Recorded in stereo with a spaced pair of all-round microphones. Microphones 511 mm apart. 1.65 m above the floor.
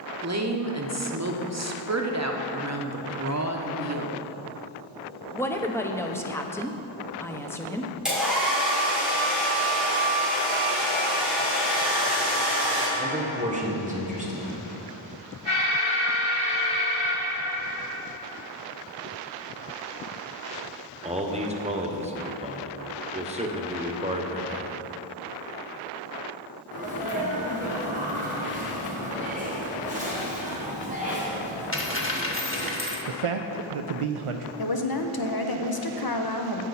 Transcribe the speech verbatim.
Flame and smoke spurted out around the broad wheel. What everybody knows, Captain, I answered him. Every portion is interesting. All these qualities will certainly be required of me. The fact that the bee hunter... There was known to her that Mister Carlyle had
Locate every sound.
0.2 s a woman speaking: 30° right (ahead or behind), 0.9 m
5.3 s a woman speaking: 5° left (ahead or behind), 0.7 m
8.1 s a hair dryer: centre (ahead or behind), 3.5 m
13.0 s a man speaking: 15° right (ahead or behind), 1.4 m
15.4 s an alarm: 50° left (ahead or behind), 3.5 m
21.0 s a man speaking: 15° right (ahead or behind), 0.9 m
26.7 s a sneeze: 15° right (ahead or behind), 1.4 m
31.7 s a dropped coin: 25° left (ahead or behind), 1.1 m
33.1 s a man speaking: 75° right (ahead or behind), 0.5 m
34.6 s a woman speaking: 45° left (ahead or behind), 0.8 m